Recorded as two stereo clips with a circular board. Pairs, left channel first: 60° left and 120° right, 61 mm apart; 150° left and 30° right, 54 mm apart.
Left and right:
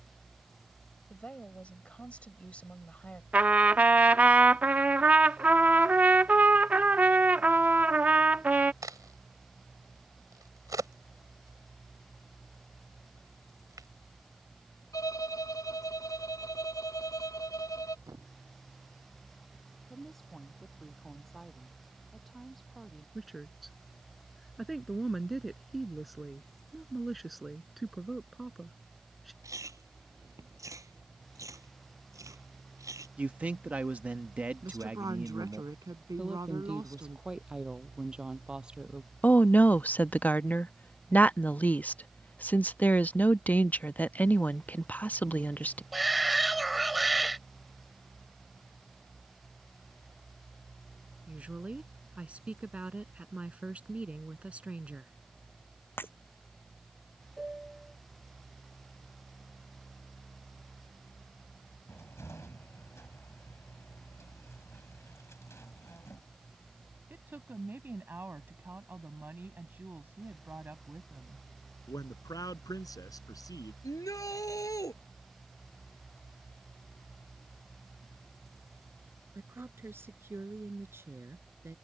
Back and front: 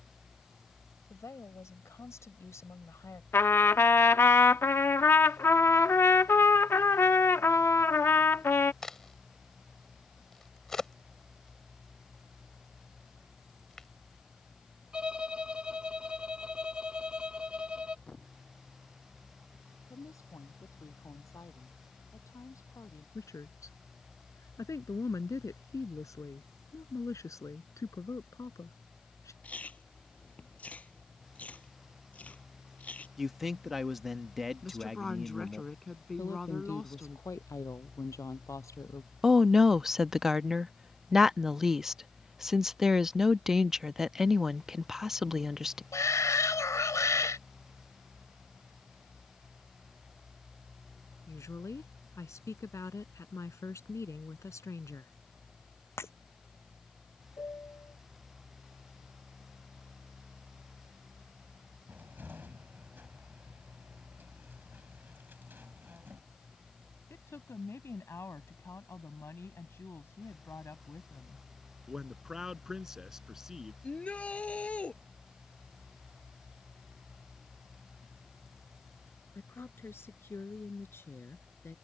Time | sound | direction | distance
1.1 | a woman speaking | 130° left | ?
3.3 | a trumpet | straight behind | ?
8.8 | a crack | 130° right | ?
14.9 | a violin | 40° left | ?
18.1 | a thud | 140° right | ?
19.9 | a woman speaking | 145° left | ?
23.1 | a woman speaking | 150° left | ?
29.4 | chewing | 150° right | ?
33.2 | a man speaking | 110° right | ?
34.6 | a woman speaking | 130° right | ?
36.2 | a woman speaking | 165° left | ?
39.2 | a woman speaking | 40° left | ?
45.9 | a shout | 150° left | ?
51.3 | a woman speaking | 170° left | ?
56.0 | breaking glass | 115° left | ?
57.4 | a piano | 155° left | ?
61.9 | a cupboard door | 20° left | ?
67.1 | a woman speaking | straight behind | ?
71.9 | a man speaking | 50° left | ?
73.8 | a shout | 80° left | ?
79.3 | a woman speaking | 170° right | ?